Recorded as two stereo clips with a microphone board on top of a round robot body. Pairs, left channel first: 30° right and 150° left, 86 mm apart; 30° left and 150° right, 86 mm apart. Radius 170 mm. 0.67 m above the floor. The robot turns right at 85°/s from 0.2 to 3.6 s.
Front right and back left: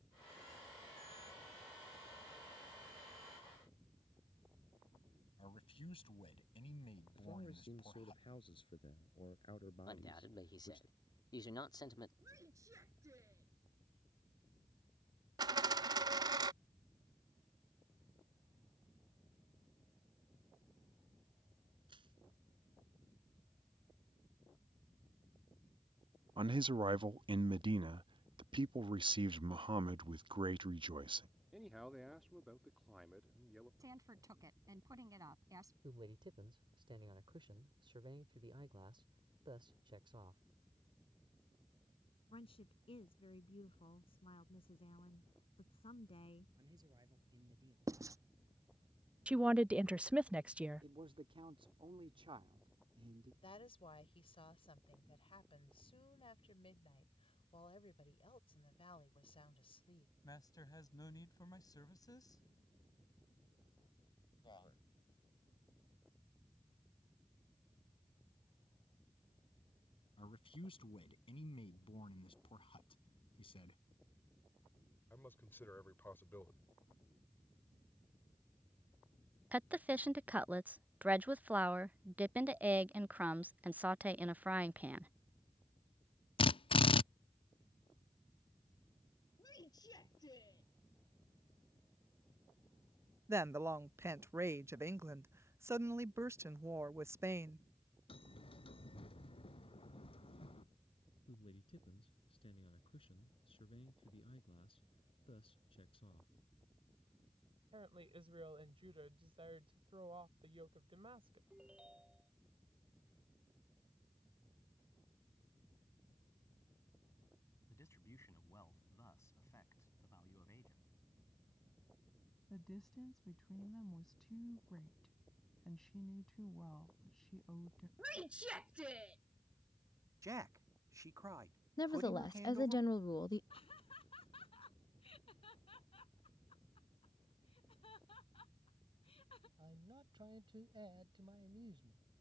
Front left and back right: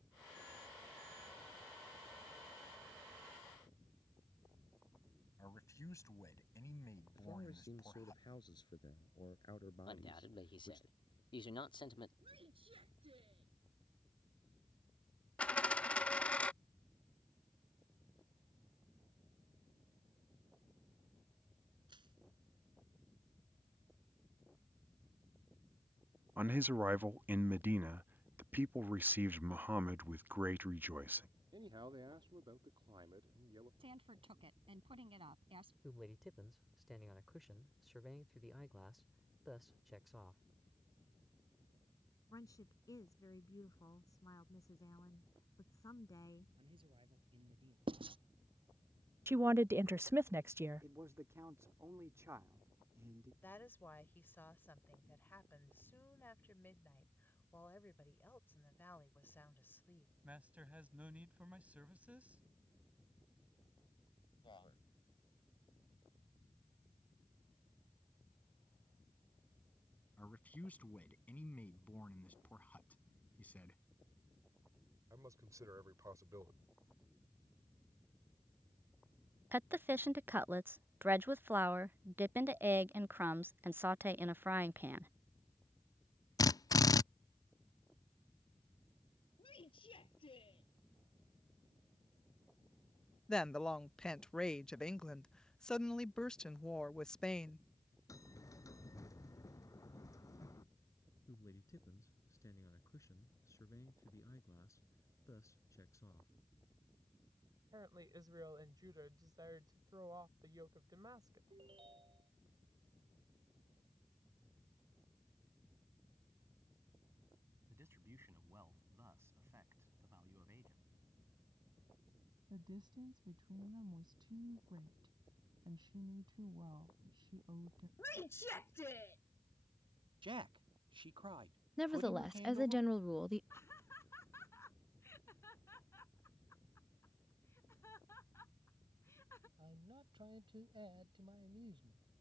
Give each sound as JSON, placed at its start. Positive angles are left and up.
{"t": 5.4, "sound": "a man speaking", "azimuth_deg": -25}
{"t": 7.2, "sound": "a man speaking", "azimuth_deg": -10}
{"t": 9.9, "sound": "a man speaking", "azimuth_deg": 10}
{"t": 12.2, "sound": "a woman speaking", "azimuth_deg": -155}
{"t": 15.4, "sound": "a dropped coin", "azimuth_deg": 105}
{"t": 21.9, "sound": "crushing", "azimuth_deg": 180}
{"t": 26.4, "sound": "a man speaking", "azimuth_deg": 140}
{"t": 31.5, "sound": "a man speaking", "azimuth_deg": -125}
{"t": 33.8, "sound": "a woman speaking", "azimuth_deg": -160}
{"t": 35.8, "sound": "a man speaking", "azimuth_deg": 120}
{"t": 42.3, "sound": "a woman speaking", "azimuth_deg": -20}
{"t": 46.6, "sound": "a man speaking", "azimuth_deg": -165}
{"t": 47.9, "sound": "writing", "azimuth_deg": -160}
{"t": 49.3, "sound": "a woman speaking", "azimuth_deg": -150}
{"t": 50.8, "sound": "a man speaking", "azimuth_deg": 150}
{"t": 53.4, "sound": "a woman speaking", "azimuth_deg": -40}
{"t": 60.2, "sound": "a man speaking", "azimuth_deg": -75}
{"t": 64.4, "sound": "a man speaking", "azimuth_deg": 0}
{"t": 70.2, "sound": "a man speaking", "azimuth_deg": -45}
{"t": 75.1, "sound": "a man speaking", "azimuth_deg": -100}
{"t": 79.5, "sound": "a woman speaking", "azimuth_deg": -165}
{"t": 86.4, "sound": "a drill", "azimuth_deg": -20}
{"t": 89.4, "sound": "a woman speaking", "azimuth_deg": 15}
{"t": 93.3, "sound": "a woman speaking", "azimuth_deg": 105}
{"t": 98.1, "sound": "a bell", "azimuth_deg": -25}
{"t": 101.3, "sound": "a man speaking", "azimuth_deg": -25}
{"t": 107.7, "sound": "a woman speaking", "azimuth_deg": 165}
{"t": 111.5, "sound": "a ringtone", "azimuth_deg": -130}
{"t": 117.7, "sound": "a man speaking", "azimuth_deg": -90}
{"t": 122.5, "sound": "a woman speaking", "azimuth_deg": -115}
{"t": 128.0, "sound": "a woman speaking", "azimuth_deg": 75}
{"t": 130.2, "sound": "a man speaking", "azimuth_deg": -160}
{"t": 131.8, "sound": "a woman speaking", "azimuth_deg": -65}
{"t": 133.5, "sound": "laughter", "azimuth_deg": -30}
{"t": 139.6, "sound": "a man speaking", "azimuth_deg": -175}